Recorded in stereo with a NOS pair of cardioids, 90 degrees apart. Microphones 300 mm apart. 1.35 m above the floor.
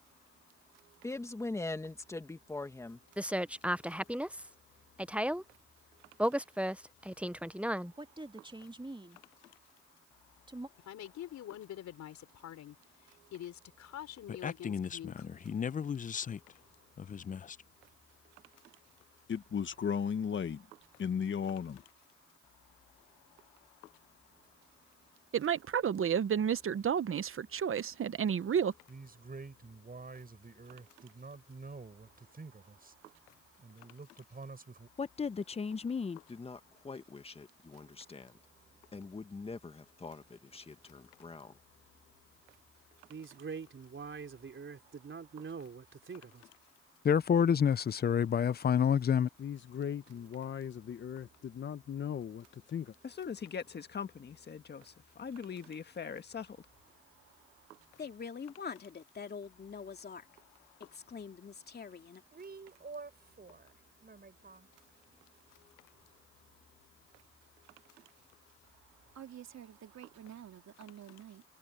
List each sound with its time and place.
1.0 s a woman speaking: 10° left
3.2 s a woman speaking: 5° right
8.0 s a woman speaking: 15° right
10.8 s a woman speaking: 70° left
14.3 s a man speaking: 30° left
19.3 s a man speaking: 40° left
25.3 s a woman speaking: 45° right
28.9 s a man speaking: 30° right
35.0 s a woman speaking: 20° left
36.3 s a man speaking: 20° left
43.1 s a man speaking: 45° right
47.0 s a man speaking: 35° left
49.4 s a man speaking: 40° left
53.0 s a woman speaking: 35° left
58.0 s a woman speaking: 35° left
62.3 s a woman speaking: 35° right
69.2 s a woman speaking: 65° right